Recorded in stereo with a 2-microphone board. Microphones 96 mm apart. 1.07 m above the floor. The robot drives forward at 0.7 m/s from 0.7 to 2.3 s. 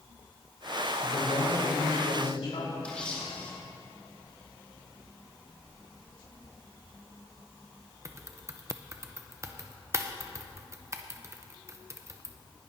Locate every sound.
1.0 s a woman speaking: 80° left, 4 m; by 2.7 s 85° left, 4 m
2.8 s a camera shutter: 15° left (ahead or behind), 3 m
8.1 s typing on a keyboard: 30° right (ahead or behind), 0.8 m